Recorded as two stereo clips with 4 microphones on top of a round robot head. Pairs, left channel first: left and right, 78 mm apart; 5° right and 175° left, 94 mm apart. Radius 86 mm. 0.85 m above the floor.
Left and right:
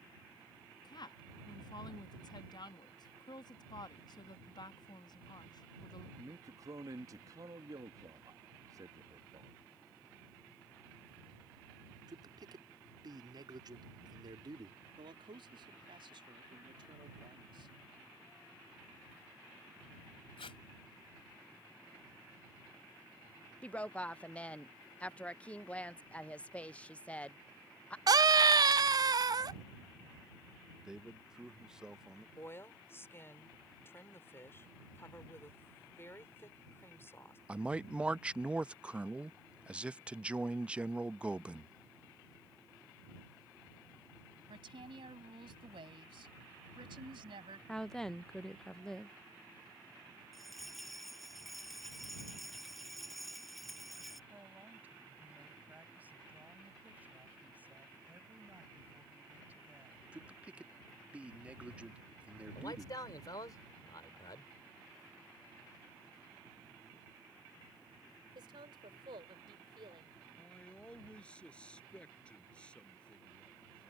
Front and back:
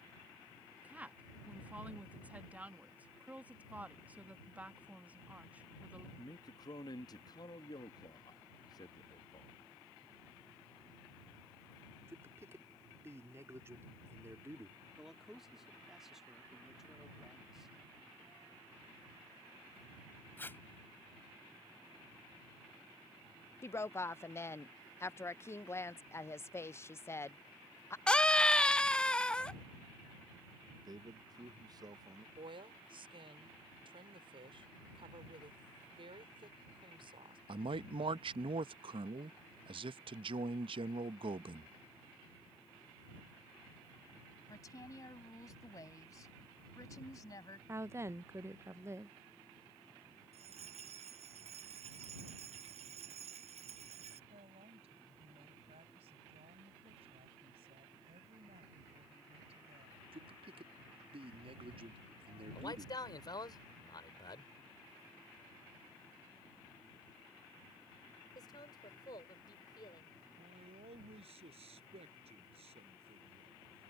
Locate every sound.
0.8 s a woman speaking: 100° left
6.2 s a man speaking: 50° right
12.1 s a man speaking: 120° right
15.0 s a man speaking: 100° right
20.4 s tape being pulled: 65° left
23.6 s a woman speaking: 30° left
28.1 s a scream: 80° right
30.8 s a man speaking: 170° right
32.4 s a woman speaking: 150° left
37.5 s a man speaking: 165° right
44.5 s a woman speaking: 65° right
47.7 s a woman speaking: 165° left
50.3 s a bell: straight behind
54.3 s a woman speaking: 160° right
60.1 s a man speaking: 165° right
62.5 s a man speaking: 40° left
68.3 s a woman speaking: 55° right
70.4 s a man speaking: 165° left